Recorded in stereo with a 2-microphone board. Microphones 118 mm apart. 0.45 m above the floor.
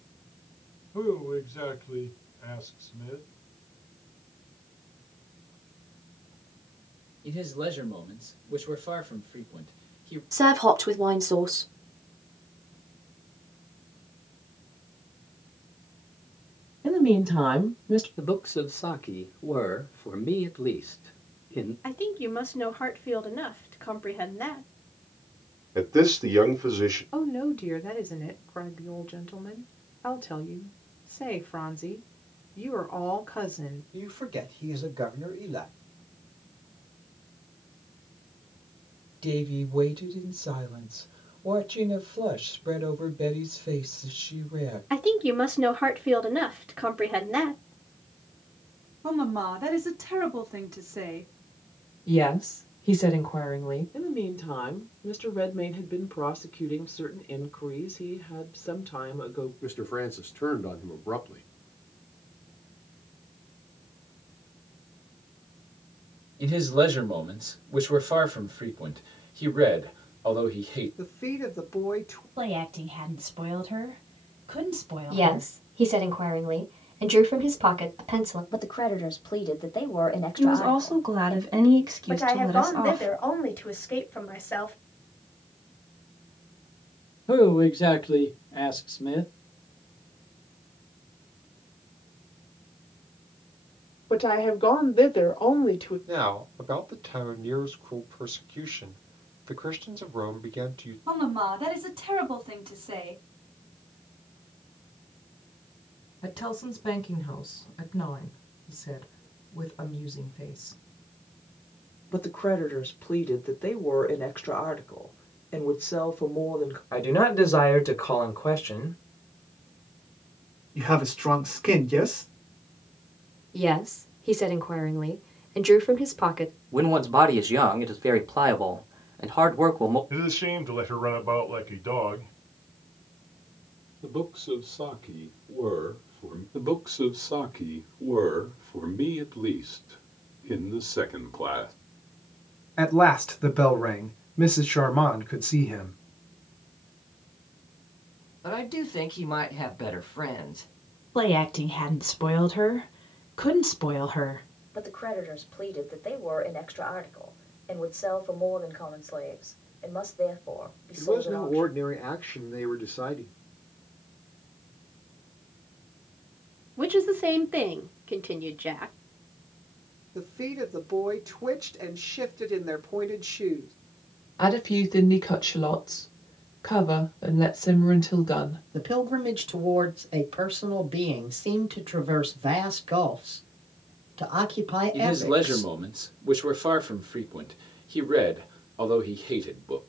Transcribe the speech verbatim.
"Who, exactly?" asked Smith. In his leisure moments, which were far from frequent, he... Serve hot with wine sauce. In the meantime, Mister The books of Saki were, for me at least, in... I think you must know Hartfield enough to comprehend that. At this the young physician... Oh, no, dear, that isn't it, cried the old gentleman. I'll tell you. Say, Phronsie, you are all cousin. You forget he is a governor-elect. Davy waited in silence, watching a flush spread over Betty's face as she read. I think you must know Hartfield enough to comprehend that. Oh, Mamma, that is a terrible thing to say. Yes, he said inquiringly. In the meantime, Mister Redmain had been prosecuting certain inquiries he had some time ago. Mister Francis turned on him abruptly. In his leisure moments, which were far from frequent, he read, although he hated... The fate of the boy... Play acting hadn't spoiled her. Couldn't spoil her. Yes, he said inquiringly, and drew from his pocket a pencil. But the creditors pleaded that they were an extra... He was also glad of any excuse to let us off. But I have gone thither only to escape from myself. Who, exactly? Asked Smith. But I have gone thither only to... Now, about the time of Nero's cruel persecution, the Christians of Rome began to... Oh, Mamma, that is a terrible thing to say. At Tellson's banking house, at nine, he said, with a musing face. But the creditors pleaded that they were an extra article, and would sell for more than... I do not desire to call in question... You have a strong skin, yes? Yes, he said inquiringly, and drew from his pocket... When one's body is young, it is very pliable, and hard work will... Mo it is a shame to let her run about like a dog. The books of Saki were, for the books of Saki were, for me at least, in the second class. At last the bell rang. Missus Charmant could see him. But I do think he might have better friends. Play acting hadn't spoiled her. Couldn't spoil her. But the creditors pleaded that they were an extra article, and would sell for more than common slaves, and must therefore be sold at auction. It was no ordinary action they were deciding. Which is the same thing, continued Jack. The feet of the boy twitched and shifted in their pointed shoes. Add a few thinly cut shallots. Cover and let simmer until done. The pilgrimage towards a personal being seemed to traverse vast gulfs, to occupy epics. In his leisure moments, which were far from frequent, he read, although he hated books.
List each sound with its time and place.
0.9 s a man speaking: 25° left (ahead or behind), 1.9 m
7.2 s a man speaking: 55° right (ahead or behind), 2 m
10.3 s a woman speaking: 30° right (ahead or behind), 0.8 m
16.8 s a woman speaking: 10° right (ahead or behind), 1.0 m
18.2 s a man speaking: 20° left (ahead or behind), 0.8 m
21.8 s a woman speaking: 20° left (ahead or behind), 0.8 m
25.8 s a man speaking: 30° right (ahead or behind), 1.1 m
27.1 s a woman speaking: 15° left (ahead or behind), 0.8 m
33.9 s a man speaking: 45° right (ahead or behind), 1.6 m
39.2 s a woman speaking: 45° right (ahead or behind), 1.5 m
44.9 s a woman speaking: 10° right (ahead or behind), 0.8 m
49.0 s a woman speaking: 30° right (ahead or behind), 1.4 m
52.1 s a woman speaking: 35° left (ahead or behind), 1.5 m
53.9 s a woman speaking: 15° left (ahead or behind), 0.9 m
59.6 s a man speaking: 20° left (ahead or behind), 1.3 m
66.4 s a man speaking: 35° right (ahead or behind), 1.8 m
71.0 s a woman speaking: 25° left (ahead or behind), 0.9 m
72.4 s a woman speaking: 65° right (ahead or behind), 2.5 m
75.1 s a woman speaking: 65° right (ahead or behind), 2 m
78.5 s a woman speaking: 40° left (ahead or behind), 1.0 m
80.4 s a woman speaking: 35° right (ahead or behind), 1.4 m
82.1 s a woman speaking: 20° left (ahead or behind), 1.5 m
87.3 s a man speaking: 40° left (ahead or behind), 1.0 m
94.1 s a woman speaking: 50° left (ahead or behind), 1.1 m
96.1 s a man speaking: 45° right (ahead or behind), 1.2 m
101.1 s a woman speaking: 50° right (ahead or behind), 2.5 m
106.2 s a woman speaking: 40° left (ahead or behind), 1.7 m
112.1 s a woman speaking: 15° left (ahead or behind), 1.4 m
116.9 s a man speaking: 30° left (ahead or behind), 1.0 m
120.8 s a man speaking: 5° right (ahead or behind), 1.4 m
123.5 s a woman speaking: centre (ahead or behind), 0.8 m
126.7 s a man speaking: 30° right (ahead or behind), 0.8 m
130.1 s a man speaking: 35° right (ahead or behind), 1.3 m
134.0 s a man speaking: 60° right (ahead or behind), 2 m
136.5 s a man speaking: 30° right (ahead or behind), 1.2 m
142.8 s a man speaking: 10° left (ahead or behind), 0.9 m
148.4 s a woman speaking: 40° left (ahead or behind), 1.1 m
151.2 s a woman speaking: 50° left (ahead or behind), 1.2 m
154.7 s a woman speaking: 15° left (ahead or behind), 1.7 m
161.0 s a man speaking: 15° left (ahead or behind), 0.8 m
166.8 s a woman speaking: 15° right (ahead or behind), 0.7 m
170.2 s a woman speaking: 30° right (ahead or behind), 0.9 m
174.4 s a woman speaking: 35° left (ahead or behind), 1.4 m
178.7 s a woman speaking: 60° right (ahead or behind), 1.8 m
184.9 s a man speaking: 40° right (ahead or behind), 0.9 m